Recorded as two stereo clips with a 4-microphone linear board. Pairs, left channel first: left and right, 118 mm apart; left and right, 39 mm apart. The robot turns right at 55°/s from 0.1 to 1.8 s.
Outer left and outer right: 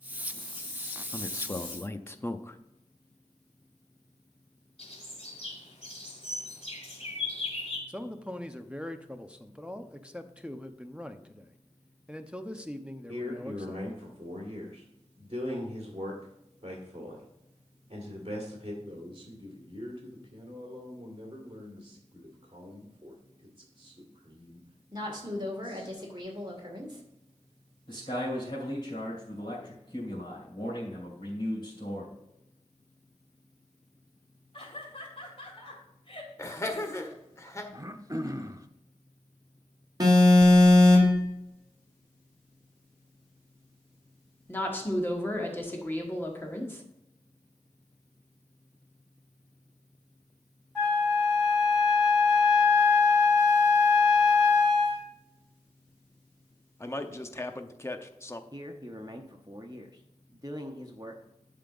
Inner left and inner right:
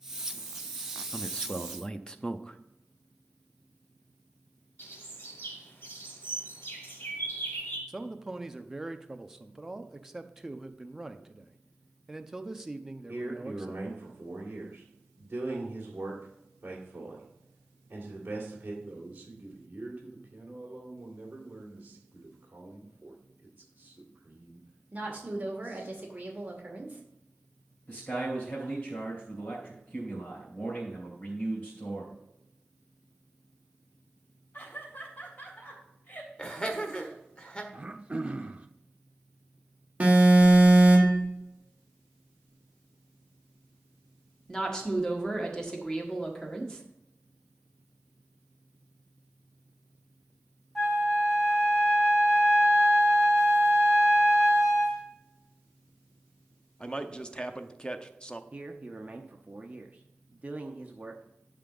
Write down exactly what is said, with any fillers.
Oh, it smells light smoke. Some of the ponies are very troublesome, but all except two have been running today. And until this evening, there Here, were no exceptions. He ran for four years, doing his work faithfully and to the best of his ability. Those who give ear to the piano alone will never learn the secret of calling forth its supreme. Not smooth over a disagreeable occurrence. The sky was heavily charged with electric cumuli, warning them of renewed storm. Not smooth over a disagreeable occurrence. I might just happen to catch something. Here he remained for four years, doing his work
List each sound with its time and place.
1.1 s a man speaking: 30° left (ahead or behind), 0.6 m; by 2.6 s 20° left (ahead or behind), 0.6 m
4.8 s a bird: 55° left (ahead or behind), 3 m
7.9 s a man speaking: 10° right (ahead or behind), 0.6 m
13.1 s a man speaking: 50° right (ahead or behind), 2 m
18.8 s a man speaking: 45° right (ahead or behind), 2.5 m
24.9 s a woman speaking: 40° right (ahead or behind), 2 m
27.9 s a man speaking: 40° left (ahead or behind), 3 m
34.5 s laughter: 50° left (ahead or behind), 2.5 m
36.4 s laughter: 25° left (ahead or behind), 1.6 m
37.7 s throat clearing: 30° right (ahead or behind), 0.6 m
40.0 s an alarm: 35° right (ahead or behind), 1.9 m
44.5 s a woman speaking: 20° left (ahead or behind), 1.5 m
50.8 s a flute: 10° left (ahead or behind), 3 m
56.8 s a man speaking: 25° left (ahead or behind), 0.7 m
58.5 s a man speaking: 35° right (ahead or behind), 0.8 m